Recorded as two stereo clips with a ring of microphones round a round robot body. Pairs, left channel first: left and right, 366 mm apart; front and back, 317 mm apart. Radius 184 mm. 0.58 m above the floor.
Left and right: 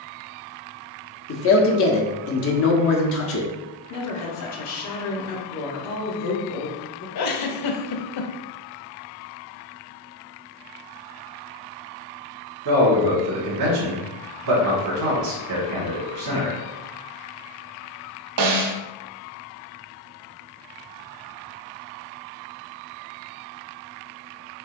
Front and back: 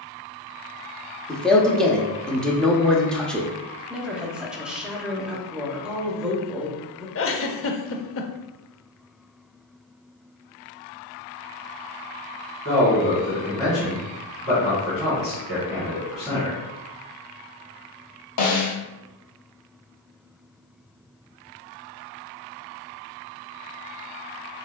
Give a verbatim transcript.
He failed to get it, and did no more than touch it. Never had such a shattering uproar, all vocal. All would vote for the convention, but not for Thomas, their candidate for senator.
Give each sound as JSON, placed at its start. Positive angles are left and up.
{"t": 1.3, "sound": "a man speaking", "azimuth_deg": 85, "distance_m": 0.8}
{"t": 3.9, "sound": "a woman speaking", "azimuth_deg": 95, "distance_m": 1.2}
{"t": 7.2, "sound": "a giggle", "azimuth_deg": 50, "distance_m": 0.6}
{"t": 12.7, "sound": "a man speaking", "azimuth_deg": -90, "distance_m": 1.4}
{"t": 18.4, "sound": "a snare drum", "azimuth_deg": -45, "distance_m": 0.7}